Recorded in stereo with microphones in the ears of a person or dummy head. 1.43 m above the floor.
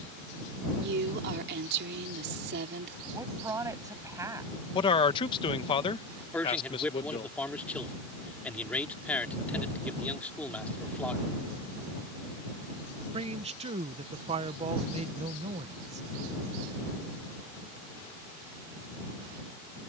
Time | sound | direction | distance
0.8 | a woman speaking | 60° right (ahead or behind) | ?
3.1 | a woman speaking | 15° right (ahead or behind) | ?
4.8 | a man speaking | 25° left (ahead or behind) | ?
6.3 | a man speaking | 5° left (ahead or behind) | ?
13.1 | a man speaking | 25° right (ahead or behind) | ?